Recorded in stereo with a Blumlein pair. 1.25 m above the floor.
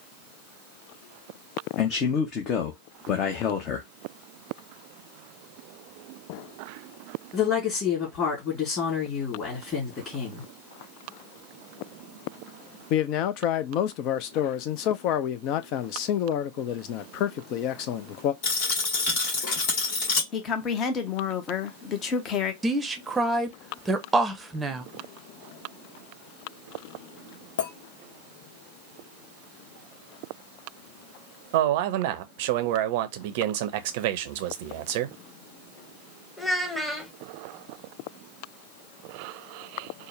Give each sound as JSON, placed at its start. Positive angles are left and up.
{"t": 1.8, "sound": "a man speaking", "azimuth_deg": 35, "distance_m": 0.8}
{"t": 7.3, "sound": "a woman speaking", "azimuth_deg": 25, "distance_m": 2.5}
{"t": 12.9, "sound": "a man speaking", "azimuth_deg": 40, "distance_m": 0.5}
{"t": 18.4, "sound": "a dropped coin", "azimuth_deg": 50, "distance_m": 1.9}
{"t": 20.3, "sound": "a woman speaking", "azimuth_deg": 30, "distance_m": 0.8}
{"t": 22.6, "sound": "a woman speaking", "azimuth_deg": -10, "distance_m": 0.8}
{"t": 27.6, "sound": "a clink", "azimuth_deg": 55, "distance_m": 0.8}
{"t": 31.5, "sound": "a man speaking", "azimuth_deg": -50, "distance_m": 0.6}
{"t": 36.4, "sound": "a child speaking", "azimuth_deg": 5, "distance_m": 1.0}